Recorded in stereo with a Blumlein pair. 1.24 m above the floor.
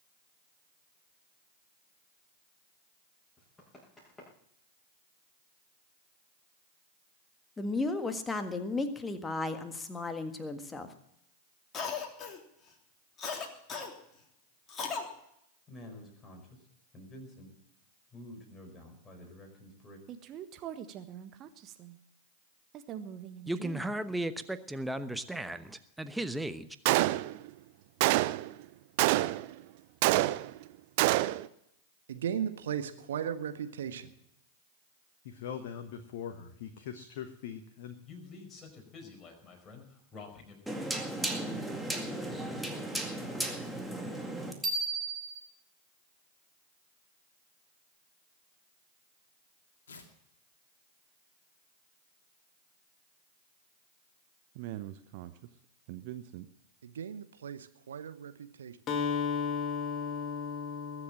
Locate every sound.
3.4 s running footsteps: 10° left, 7 m
7.6 s a woman speaking: 15° left, 1.7 m
11.7 s a cough: 25° left, 3 m
15.7 s a man speaking: 15° left, 5.5 m
20.1 s a woman speaking: 35° right, 1.4 m
23.5 s a man speaking: 5° right, 1.0 m
26.9 s a gunshot: 50° right, 0.5 m
32.1 s a man speaking: 60° right, 1.3 m
35.2 s a man speaking: 50° left, 1.1 m
38.1 s a man speaking: 20° left, 5 m
40.7 s knocking: straight ahead, 2 m
44.6 s a bicycle bell: 10° right, 8.5 m
49.9 s tearing paper: 65° left, 2.5 m
54.5 s a man speaking: 50° right, 0.7 m
56.8 s a man speaking: 65° right, 1.0 m
58.9 s a guitar: 30° left, 1.9 m